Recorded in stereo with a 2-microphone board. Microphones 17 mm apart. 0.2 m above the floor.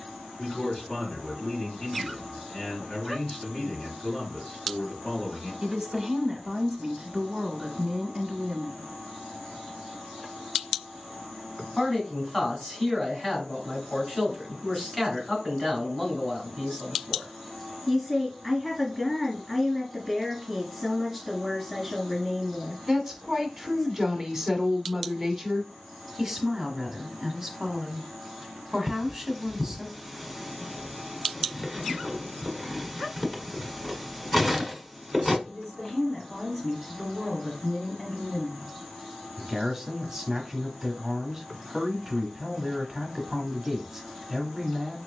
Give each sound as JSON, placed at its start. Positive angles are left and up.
{"t": 0.4, "sound": "a man speaking", "side_deg": 50, "distance_m": 2.5}
{"t": 5.6, "sound": "a woman speaking", "side_deg": -15, "distance_m": 1.0}
{"t": 11.8, "sound": "a man speaking", "side_deg": 15, "distance_m": 2.0}
{"t": 17.9, "sound": "a woman speaking", "side_deg": 0, "distance_m": 1.6}
{"t": 22.9, "sound": "a woman speaking", "side_deg": -10, "distance_m": 1.3}
{"t": 26.2, "sound": "a woman speaking", "side_deg": -10, "distance_m": 1.2}
{"t": 28.9, "sound": "cutlery clinking", "side_deg": 10, "distance_m": 1.1}
{"t": 35.5, "sound": "a woman speaking", "side_deg": 25, "distance_m": 1.7}
{"t": 39.4, "sound": "a man speaking", "side_deg": -15, "distance_m": 1.4}